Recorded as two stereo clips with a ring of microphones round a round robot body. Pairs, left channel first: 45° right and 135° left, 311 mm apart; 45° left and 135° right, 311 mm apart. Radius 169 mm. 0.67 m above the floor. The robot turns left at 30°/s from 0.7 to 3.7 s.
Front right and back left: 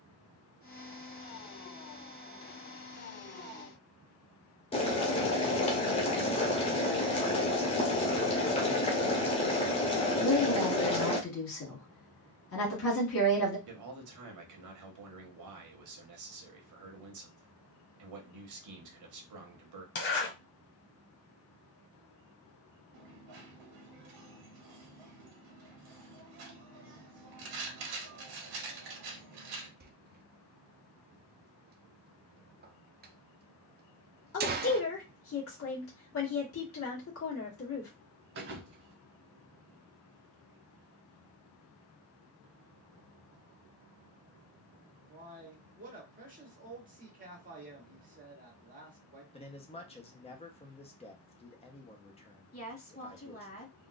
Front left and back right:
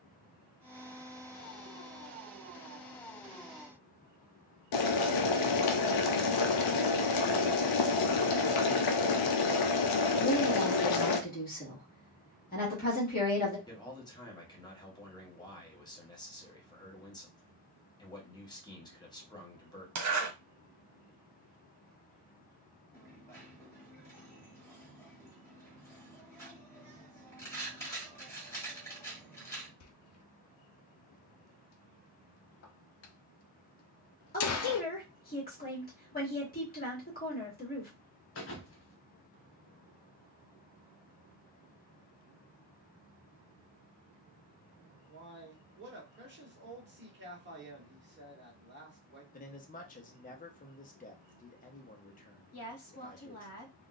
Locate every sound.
4.7 s boiling: 25° left, 0.6 m
10.2 s a woman speaking: 10° right, 1.6 m
13.7 s a man speaking: 120° left, 1.1 m
19.9 s a zipper: 100° right, 1.0 m
22.9 s a dropped coin: 125° left, 1.2 m
29.8 s a door slam: 80° left, 0.6 m
34.3 s a woman speaking: 10° right, 1.9 m
38.4 s a thud: 85° left, 0.7 m
45.1 s a man speaking: 170° right, 1.6 m
49.3 s a man speaking: 10° left, 0.7 m
52.5 s a woman speaking: 10° left, 2 m